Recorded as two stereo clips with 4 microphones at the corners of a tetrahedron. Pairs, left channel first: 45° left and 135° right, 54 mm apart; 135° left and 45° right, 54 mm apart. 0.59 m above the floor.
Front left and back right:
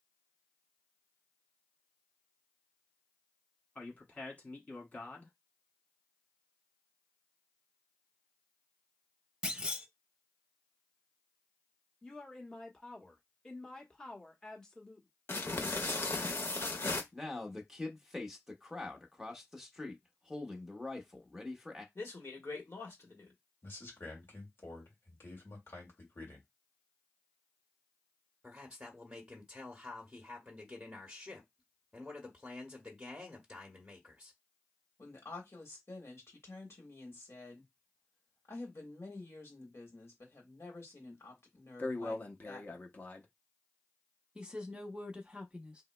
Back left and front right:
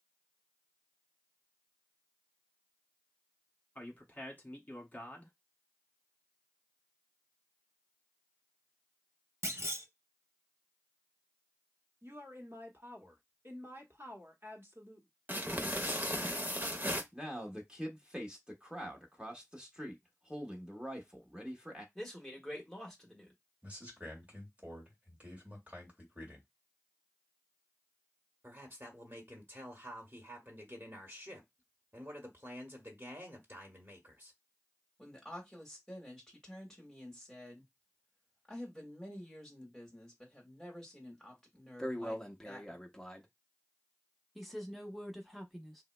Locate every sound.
3.8 s a man speaking: 90° left, 1.2 m
9.4 s a clunk: 65° right, 0.5 m
12.0 s a woman speaking: 30° right, 1.0 m
15.3 s crumpling: 10° left, 0.6 m
17.1 s a man speaking: 60° right, 0.8 m
21.9 s a man speaking: 50° left, 1.4 m
23.6 s a man speaking: 15° left, 1.7 m
28.4 s a man speaking: 65° right, 1.0 m
35.0 s a woman speaking: 50° left, 1.6 m
41.8 s a man speaking: 60° left, 0.7 m
44.4 s a woman speaking: 130° right, 0.6 m